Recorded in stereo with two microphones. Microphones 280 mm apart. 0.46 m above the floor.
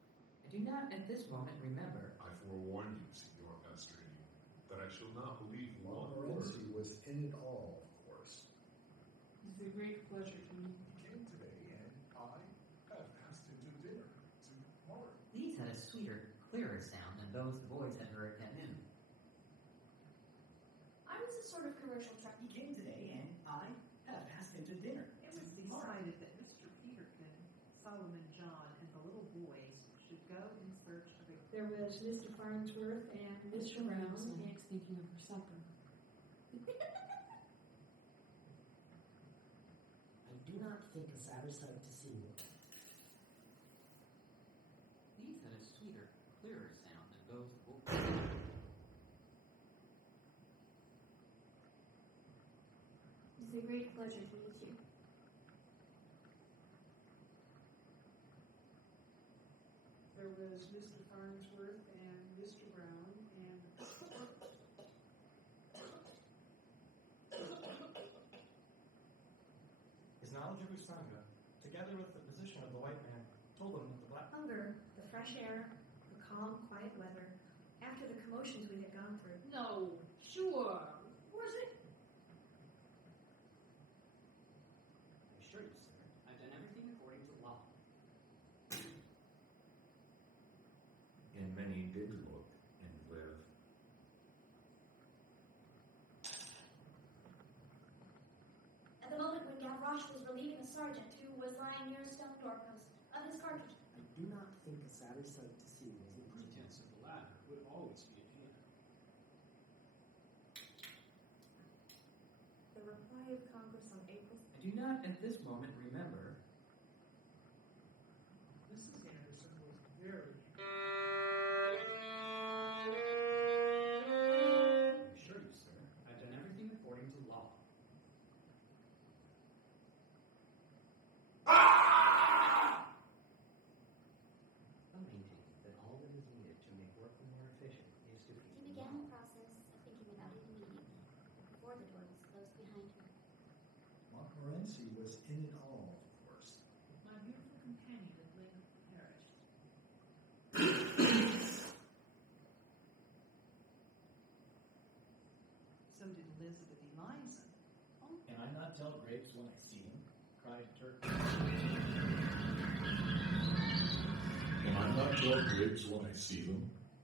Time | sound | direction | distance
0.4 | a man speaking | 35° left (ahead or behind) | 0.8 m
2.2 | a man speaking | 25° right (ahead or behind) | 1.1 m
5.8 | a man speaking | 30° left (ahead or behind) | 1.1 m
9.4 | a woman speaking | 25° left (ahead or behind) | 1.0 m
10.9 | a man speaking | 25° left (ahead or behind) | 1.9 m
15.3 | a man speaking | 20° left (ahead or behind) | 1.3 m
21.1 | a woman speaking | 15° right (ahead or behind) | 1.5 m
22.4 | a man speaking | 35° left (ahead or behind) | 1.8 m
25.2 | a woman speaking | 5° right (ahead or behind) | 0.8 m
31.5 | a woman speaking | 40° right (ahead or behind) | 0.9 m
33.5 | a woman speaking | 20° right (ahead or behind) | 0.7 m
36.7 | a giggle | 80° right | 0.6 m
40.2 | a man speaking | 20° right (ahead or behind) | 1.6 m
42.4 | a dropped coin | 40° left (ahead or behind) | 1.1 m
45.2 | a man speaking | 20° left (ahead or behind) | 0.7 m
47.9 | an explosion | 10° right (ahead or behind) | 0.9 m
53.4 | a woman speaking | 10° right (ahead or behind) | 0.8 m
60.1 | a woman speaking | 35° left (ahead or behind) | 1.8 m
63.8 | a cough | 10° left (ahead or behind) | 1.3 m
70.2 | a man speaking | 35° left (ahead or behind) | 1.3 m
74.3 | a woman speaking | 30° left (ahead or behind) | 0.9 m
79.4 | a woman speaking | 15° right (ahead or behind) | 0.7 m
85.3 | a man speaking | 20° right (ahead or behind) | 1.0 m
88.7 | a microwave | 10° left (ahead or behind) | 0.5 m
91.3 | a man speaking | 40° right (ahead or behind) | 0.9 m
96.2 | a dropped coin | 25° right (ahead or behind) | 0.9 m
99.0 | a woman speaking | 35° left (ahead or behind) | 1.7 m
103.9 | a man speaking | 10° left (ahead or behind) | 0.7 m
106.1 | a man speaking | 10° right (ahead or behind) | 2.0 m
110.5 | crushing | 30° left (ahead or behind) | 1.2 m
112.8 | a woman speaking | centre (ahead or behind) | 1.2 m
114.5 | a man speaking | 40° left (ahead or behind) | 1.0 m
118.7 | a woman speaking | 15° right (ahead or behind) | 1.2 m
120.6 | a violin | 20° right (ahead or behind) | 0.9 m
125.0 | a man speaking | 40° left (ahead or behind) | 1.2 m
131.5 | a scream | 15° left (ahead or behind) | 1.8 m
134.9 | a man speaking | 10° right (ahead or behind) | 1.0 m
138.5 | a woman speaking | centre (ahead or behind) | 0.9 m
144.1 | a man speaking | 45° left (ahead or behind) | 1.3 m
147.0 | a woman speaking | 30° right (ahead or behind) | 1.5 m
150.5 | throat clearing | 45° left (ahead or behind) | 0.7 m
155.9 | a woman speaking | 5° left (ahead or behind) | 0.7 m
158.3 | a man speaking | 10° left (ahead or behind) | 2.0 m
161.0 | a bird | centre (ahead or behind) | 1.0 m
164.6 | a man speaking | 25° right (ahead or behind) | 0.8 m